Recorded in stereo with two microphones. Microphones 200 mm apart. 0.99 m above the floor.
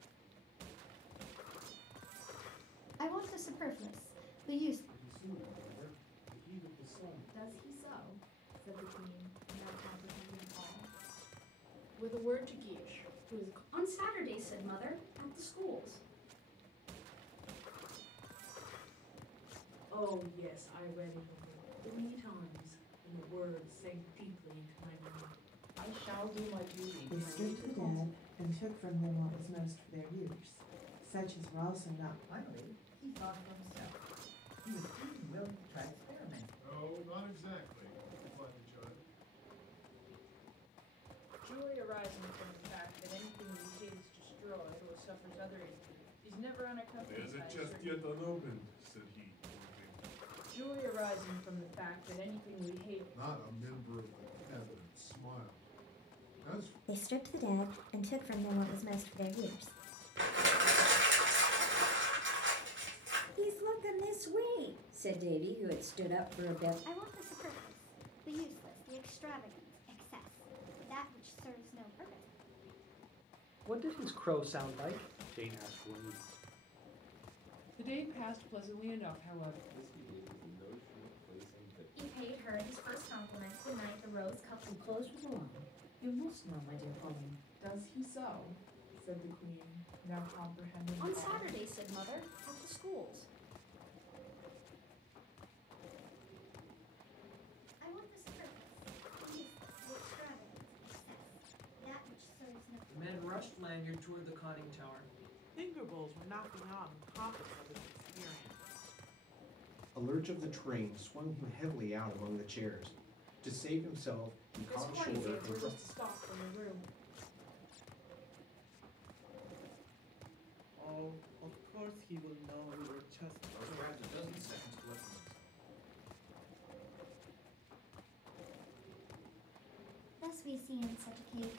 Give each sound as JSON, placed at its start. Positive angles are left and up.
{"t": 3.0, "sound": "a woman speaking", "side_deg": 20, "distance_m": 0.7}
{"t": 4.9, "sound": "a man speaking", "side_deg": 45, "distance_m": 1.3}
{"t": 7.3, "sound": "a woman speaking", "side_deg": 30, "distance_m": 1.5}
{"t": 12.0, "sound": "a woman speaking", "side_deg": 15, "distance_m": 0.9}
{"t": 13.7, "sound": "a woman speaking", "side_deg": 40, "distance_m": 2.0}
{"t": 19.9, "sound": "a woman speaking", "side_deg": 70, "distance_m": 2.0}
{"t": 25.8, "sound": "a woman speaking", "side_deg": 5, "distance_m": 1.1}
{"t": 27.1, "sound": "a woman speaking", "side_deg": 55, "distance_m": 0.8}
{"t": 32.3, "sound": "a man speaking", "side_deg": 70, "distance_m": 2.0}
{"t": 36.6, "sound": "a man speaking", "side_deg": 70, "distance_m": 2.5}
{"t": 41.4, "sound": "a woman speaking", "side_deg": 45, "distance_m": 1.3}
{"t": 47.1, "sound": "a man speaking", "side_deg": 55, "distance_m": 1.1}
{"t": 50.5, "sound": "a woman speaking", "side_deg": 5, "distance_m": 0.7}
{"t": 53.1, "sound": "a man speaking", "side_deg": 65, "distance_m": 1.8}
{"t": 56.9, "sound": "a woman speaking", "side_deg": 60, "distance_m": 0.6}
{"t": 60.2, "sound": "crushing", "side_deg": -70, "distance_m": 0.7}
{"t": 63.4, "sound": "a woman speaking", "side_deg": -60, "distance_m": 0.6}
{"t": 66.8, "sound": "a woman speaking", "side_deg": 5, "distance_m": 0.5}
{"t": 73.7, "sound": "a man speaking", "side_deg": -5, "distance_m": 0.5}
{"t": 77.8, "sound": "a woman speaking", "side_deg": 35, "distance_m": 0.7}
{"t": 79.7, "sound": "a man speaking", "side_deg": 15, "distance_m": 1.0}
{"t": 82.0, "sound": "a woman speaking", "side_deg": 70, "distance_m": 2.5}
{"t": 84.7, "sound": "a woman speaking", "side_deg": 65, "distance_m": 1.5}
{"t": 87.6, "sound": "a woman speaking", "side_deg": 60, "distance_m": 1.7}
{"t": 91.0, "sound": "a woman speaking", "side_deg": -25, "distance_m": 0.6}
{"t": 97.8, "sound": "a woman speaking", "side_deg": 65, "distance_m": 1.6}
{"t": 102.9, "sound": "a woman speaking", "side_deg": 80, "distance_m": 2.0}
{"t": 105.6, "sound": "a woman speaking", "side_deg": -5, "distance_m": 0.6}
{"t": 110.0, "sound": "a man speaking", "side_deg": 5, "distance_m": 0.8}
{"t": 114.7, "sound": "a woman speaking", "side_deg": 40, "distance_m": 1.2}
{"t": 120.8, "sound": "a man speaking", "side_deg": -50, "distance_m": 0.6}
{"t": 123.5, "sound": "a man speaking", "side_deg": 55, "distance_m": 1.9}
{"t": 130.2, "sound": "a woman speaking", "side_deg": 15, "distance_m": 1.0}